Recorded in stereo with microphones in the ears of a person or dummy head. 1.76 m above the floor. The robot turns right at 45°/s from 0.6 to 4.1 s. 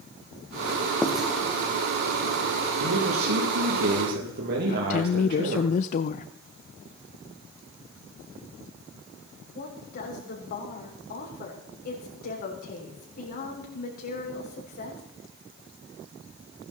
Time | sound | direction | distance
1.0 | writing | 5° left (ahead or behind) | 1.4 m
2.8 | a man speaking | 115° right | 3 m
4.7 | a woman speaking | 50° left (ahead or behind) | 0.5 m
9.6 | a woman speaking | 50° left (ahead or behind) | 6 m